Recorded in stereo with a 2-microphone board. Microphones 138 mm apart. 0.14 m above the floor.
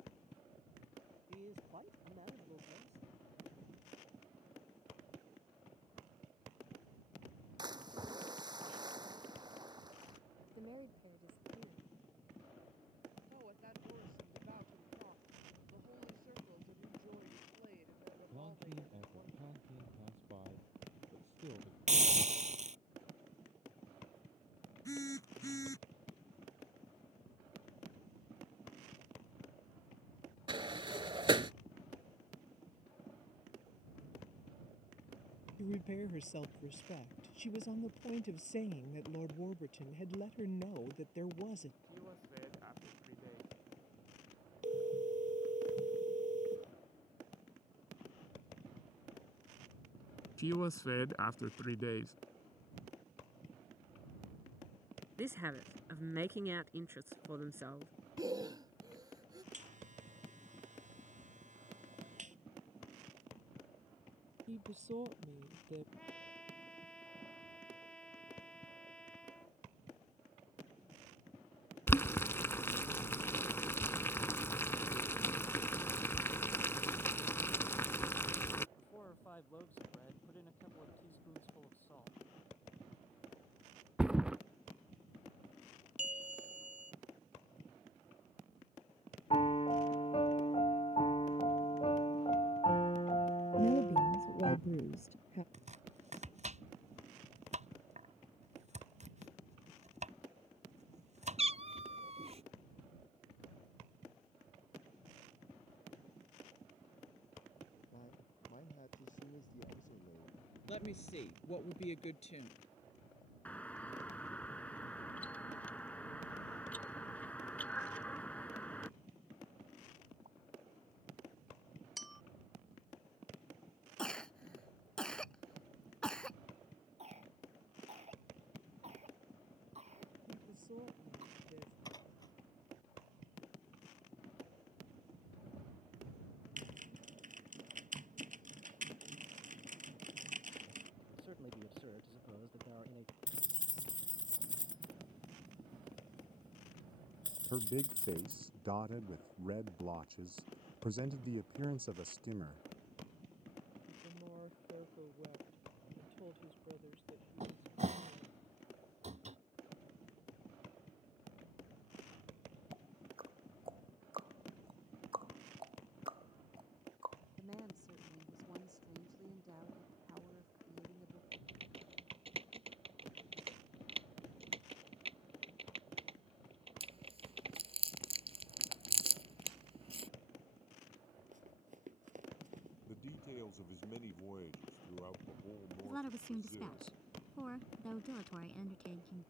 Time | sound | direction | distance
1.3 | a man speaking | 60° right (ahead or behind) | ?
7.6 | a splash | 30° right (ahead or behind) | ?
10.6 | a woman speaking | 40° right (ahead or behind) | ?
13.3 | a woman speaking | 85° right | ?
18.3 | a man speaking | 55° right (ahead or behind) | ?
21.9 | a hiss | 60° right (ahead or behind) | ?
24.9 | a phone buzzing | 25° left (ahead or behind) | ?
30.5 | a sliding door | 40° right (ahead or behind) | ?
35.6 | a woman speaking | 60° left (ahead or behind) | ?
41.9 | a woman speaking | 25° right (ahead or behind) | ?
44.6 | a phone ringing | 70° right (ahead or behind) | ?
50.4 | a woman speaking | 25° left (ahead or behind) | ?
55.2 | a woman speaking | 20° right (ahead or behind) | ?
58.2 | breathing | 30° right (ahead or behind) | ?
59.5 | a buzzer | 65° right (ahead or behind) | ?
64.5 | a woman speaking | 55° right (ahead or behind) | ?
66.0 | a trumpet | 5° left (ahead or behind) | ?
71.9 | boiling | 15° left (ahead or behind) | ?
78.8 | a man speaking | 15° left (ahead or behind) | ?
84.0 | a thud | 5° right (ahead or behind) | ?
86.0 | a bell | 55° left (ahead or behind) | ?
89.3 | a piano | 45° left (ahead or behind) | ?
93.6 | a woman speaking | 55° left (ahead or behind) | ?
95.5 | chopping | 55° right (ahead or behind) | ?
101.4 | a cat meowing | 50° right (ahead or behind) | ?
107.9 | a man speaking | 65° left (ahead or behind) | ?
110.7 | a woman speaking | 55° left (ahead or behind) | ?
113.5 | a doorbell | 10° left (ahead or behind) | ?
120.2 | a pop | 65° right (ahead or behind) | ?
122.0 | a bell | centre (ahead or behind) | ?
124.0 | a cough | 5° left (ahead or behind) | ?
127.0 | a cough | 50° right (ahead or behind) | ?
130.3 | a woman speaking | 75° right (ahead or behind) | ?
131.8 | dishes clattering | 30° left (ahead or behind) | ?
136.6 | typing on a keyboard | 70° right (ahead or behind) | ?
141.0 | a man speaking | 40° right (ahead or behind) | ?
143.3 | keys jangling | 35° right (ahead or behind) | ?
147.5 | a man speaking | 40° right (ahead or behind) | ?
153.9 | a woman speaking | 60° right (ahead or behind) | ?
157.4 | a cupboard door | 55° right (ahead or behind) | ?
162.7 | ticking | 40° right (ahead or behind) | ?
167.4 | a woman speaking | 25° right (ahead or behind) | ?
171.3 | typing on a keyboard | 45° right (ahead or behind) | ?
176.8 | chewing | 45° right (ahead or behind) | ?
181.3 | running footsteps | 65° right (ahead or behind) | ?
182.9 | a man speaking | 20° left (ahead or behind) | ?
185.8 | a woman speaking | 5° left (ahead or behind) | ?